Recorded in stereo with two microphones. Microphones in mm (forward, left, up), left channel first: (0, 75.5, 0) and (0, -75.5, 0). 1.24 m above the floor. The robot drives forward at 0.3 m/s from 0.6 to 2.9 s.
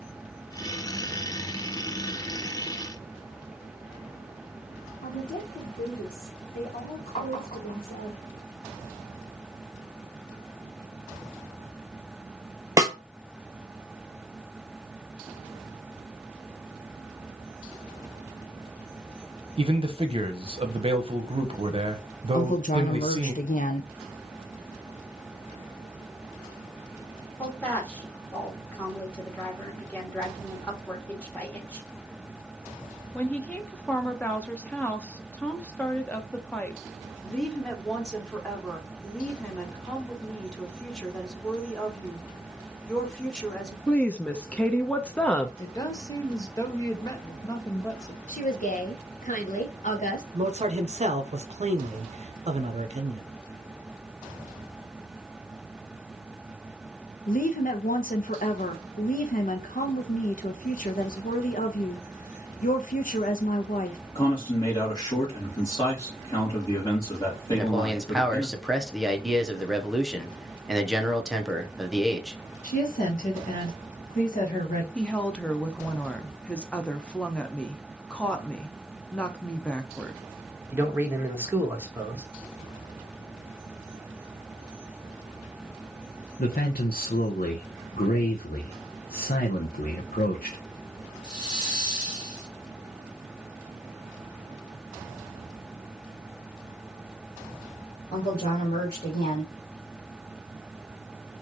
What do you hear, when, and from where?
5.0 s a woman speaking: 70° left (ahead or behind), 1.3 m
7.2 s tapping: 45° left (ahead or behind), 1.6 m
12.8 s a snare drum: 20° right (ahead or behind), 0.7 m
19.6 s a man speaking: 40° right (ahead or behind), 0.8 m
22.3 s a woman speaking: 55° left (ahead or behind), 0.6 m
27.4 s a woman speaking: 10° left (ahead or behind), 1.8 m
33.1 s a woman speaking: 10° left (ahead or behind), 0.7 m
37.2 s a woman speaking: 5° left (ahead or behind), 1.2 m
43.9 s a woman speaking: 10° left (ahead or behind), 0.5 m
45.6 s a woman speaking: 25° left (ahead or behind), 0.9 m
48.3 s a woman speaking: 60° left (ahead or behind), 1.0 m
50.3 s a man speaking: 50° right (ahead or behind), 0.7 m
57.3 s a woman speaking: 60° left (ahead or behind), 0.9 m
64.2 s a man speaking: 30° left (ahead or behind), 1.8 m
67.5 s a man speaking: centre (ahead or behind), 0.8 m
72.6 s a woman speaking: 60° left (ahead or behind), 1.3 m
75.0 s a woman speaking: 5° left (ahead or behind), 0.7 m
80.7 s a man speaking: 15° right (ahead or behind), 1.1 m
86.4 s a man speaking: 80° left, 0.7 m
91.2 s a hiss: 30° left (ahead or behind), 1.4 m
98.1 s a woman speaking: 50° left (ahead or behind), 1.8 m